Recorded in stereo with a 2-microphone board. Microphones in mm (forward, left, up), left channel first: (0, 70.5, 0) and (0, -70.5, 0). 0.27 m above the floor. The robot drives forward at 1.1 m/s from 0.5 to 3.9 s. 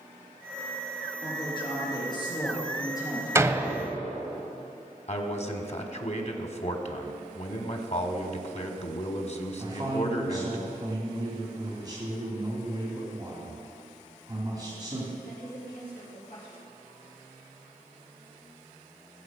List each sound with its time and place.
1.2 s a woman speaking: 40° left (ahead or behind), 4 m; by 3.4 s 25° left (ahead or behind), 6 m
3.4 s a door slam: 20° right (ahead or behind), 0.8 m; by 4.0 s 10° right (ahead or behind), 1.2 m
5.1 s a man speaking: 55° left (ahead or behind), 1.5 m
9.6 s a man speaking: 30° right (ahead or behind), 2.5 m
15.2 s a woman speaking: 60° left (ahead or behind), 5 m